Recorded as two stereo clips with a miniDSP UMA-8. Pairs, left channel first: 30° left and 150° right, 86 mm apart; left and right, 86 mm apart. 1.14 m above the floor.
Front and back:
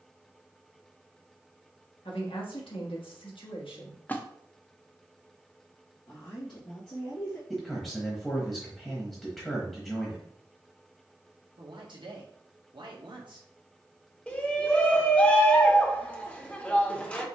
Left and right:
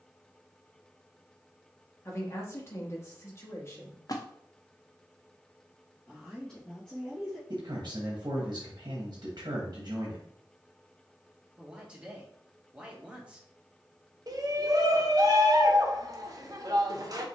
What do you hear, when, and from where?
2.0 s a woman speaking: 35° left, 1.5 m
4.1 s a splash: 90° left, 0.6 m
6.1 s a woman speaking: 15° left, 1.8 m
7.5 s a man speaking: 55° right, 1.1 m
11.6 s a man speaking: 165° right, 1.4 m
14.3 s a shout: 45° right, 1.0 m